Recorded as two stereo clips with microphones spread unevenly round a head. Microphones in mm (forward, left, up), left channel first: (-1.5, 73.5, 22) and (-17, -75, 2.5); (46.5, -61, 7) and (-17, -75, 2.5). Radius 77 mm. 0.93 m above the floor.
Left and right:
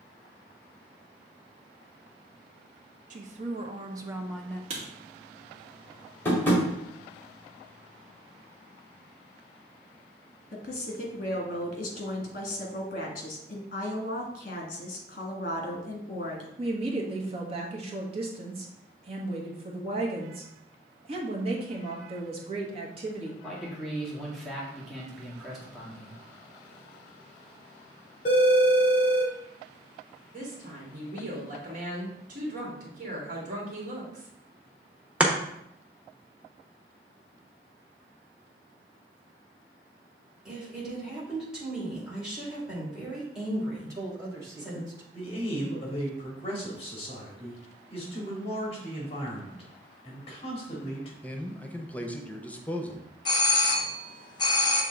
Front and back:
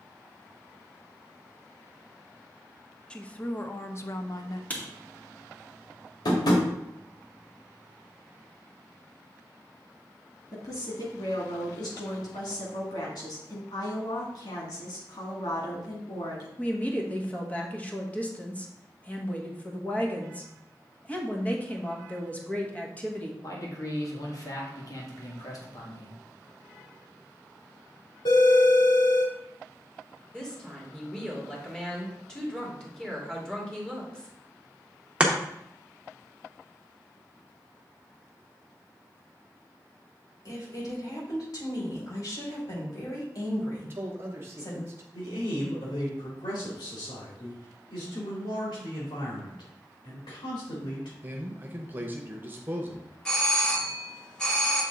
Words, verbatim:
She threw her arms round my neck. The Pacific Railroad is joined by several branches in Iowa, Kansas, Colorado, and Oregon. We immediately fell back a short distance and waited for the wagons. And when they came up, there was great activity. By degrees, one fact began to be impressed upon me. This time he reeled like a man too drunk to care how drunk he looks. If it had happened to me, I should have been very angry. Told other citizens. The aim of a progressive society is to enlarge the environment and constantly to... Then I can place at your disposal.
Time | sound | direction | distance
3.1 | a woman speaking | 65° right | 1.1 m
4.7 | writing | 55° right | 2.0 m
6.2 | tapping | 10° left | 1.7 m
10.5 | a woman speaking | 45° left | 1.8 m
16.6 | a woman speaking | 55° right | 1.5 m
23.4 | a man speaking | 10° right | 2 m
28.2 | a phone ringing | 35° left | 3.5 m
30.3 | a woman speaking | 65° right | 2.5 m
35.2 | chopping | 145° right | 0.9 m
40.5 | a woman speaking | 10° right | 2.5 m
43.8 | a man speaking | 145° right | 1.0 m
45.1 | a man speaking | 30° left | 1.9 m
51.2 | a man speaking | 165° left | 0.8 m
53.2 | a doorbell | 75° left | 1.0 m